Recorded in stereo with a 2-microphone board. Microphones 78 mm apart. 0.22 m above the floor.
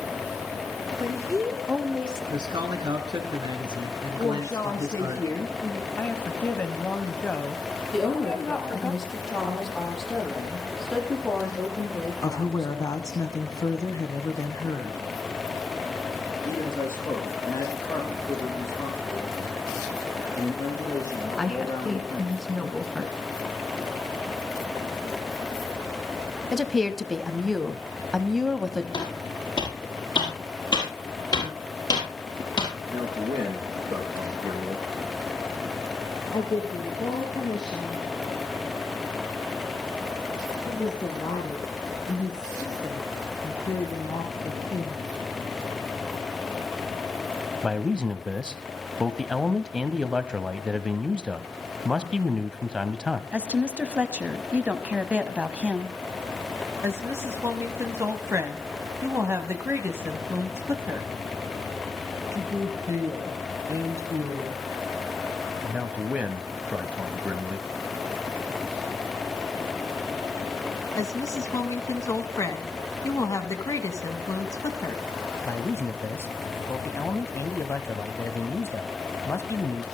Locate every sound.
1.0 s a woman speaking: 40° right (ahead or behind), 2.5 m; by 2.2 s 10° right (ahead or behind), 2.5 m
2.3 s a man speaking: 65° right (ahead or behind), 2.5 m
4.2 s a woman speaking: 40° left (ahead or behind), 1.8 m
6.0 s a woman speaking: 25° left (ahead or behind), 1.4 m
7.9 s a woman speaking: 5° right (ahead or behind), 7.5 m
12.2 s a woman speaking: 50° left (ahead or behind), 1.6 m
16.4 s a man speaking: 35° left (ahead or behind), 6.5 m
21.4 s a woman speaking: centre (ahead or behind), 2.5 m
26.5 s a woman speaking: centre (ahead or behind), 1.0 m
28.9 s footsteps: 65° left (ahead or behind), 7 m; by 32.7 s 55° left (ahead or behind), 9.5 m
32.8 s a man speaking: 65° right (ahead or behind), 6.5 m
36.3 s a woman speaking: 60° left (ahead or behind), 4.5 m
40.6 s a woman speaking: 50° left (ahead or behind), 4.5 m
47.6 s a man speaking: 10° right (ahead or behind), 1.0 m
53.3 s a woman speaking: 15° right (ahead or behind), 1.2 m
56.8 s a woman speaking: 35° right (ahead or behind), 1.2 m
62.3 s a woman speaking: 40° right (ahead or behind), 4.5 m
65.6 s a man speaking: 20° right (ahead or behind), 1.1 m
71.0 s a woman speaking: 45° left (ahead or behind), 1.7 m
75.5 s a man speaking: 30° left (ahead or behind), 1.0 m